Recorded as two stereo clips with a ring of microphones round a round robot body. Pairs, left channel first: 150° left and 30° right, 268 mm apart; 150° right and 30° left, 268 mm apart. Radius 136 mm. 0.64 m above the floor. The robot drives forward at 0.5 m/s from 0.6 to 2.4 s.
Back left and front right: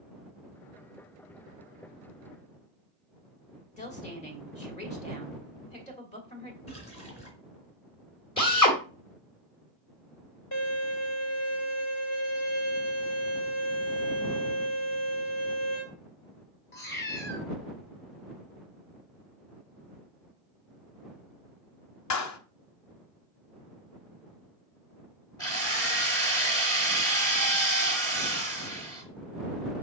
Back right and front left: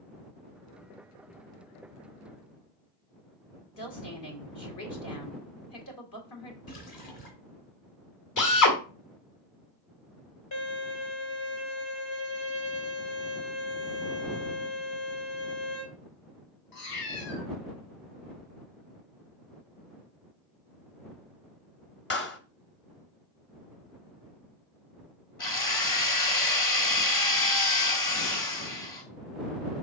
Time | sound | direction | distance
3.8 | a woman speaking | 145° right | 3 m
6.7 | a splash | 140° right | 3 m
8.4 | a drill | 140° right | 2.5 m
10.5 | a violin | 165° right | 3.5 m
16.7 | a cat meowing | 155° right | 2 m
22.1 | a clap | 165° left | 1.2 m
25.4 | a drill | 135° right | 5.5 m